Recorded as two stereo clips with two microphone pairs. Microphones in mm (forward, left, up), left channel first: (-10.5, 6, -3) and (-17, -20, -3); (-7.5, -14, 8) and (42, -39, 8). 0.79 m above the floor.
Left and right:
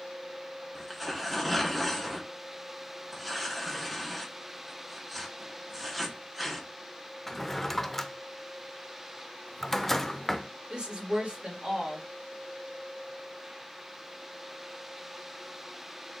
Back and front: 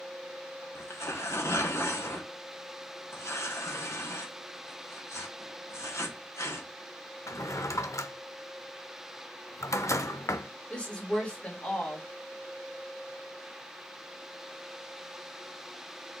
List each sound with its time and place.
0.8 s tearing paper: 170° left, 1.5 m
7.3 s a drawer: 155° left, 0.6 m
10.7 s a woman speaking: 135° right, 3 m